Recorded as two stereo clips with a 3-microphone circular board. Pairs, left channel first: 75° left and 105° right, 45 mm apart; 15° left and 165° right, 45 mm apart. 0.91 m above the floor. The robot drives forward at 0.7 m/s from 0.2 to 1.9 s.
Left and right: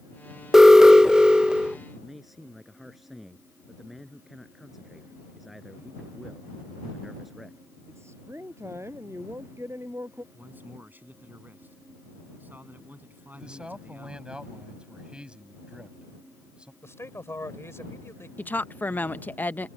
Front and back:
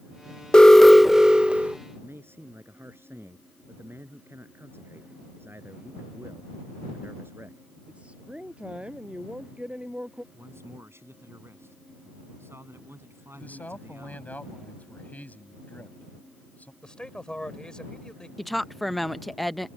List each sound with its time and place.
0.5 s an alarm: 35° right; by 1.8 s 155° right
1.9 s a man speaking: 170° left
7.9 s a woman speaking: 100° right
10.3 s a man speaking: 150° right
13.3 s a man speaking: 35° right
16.8 s a man speaking: 85° left
18.4 s a woman speaking: 105° left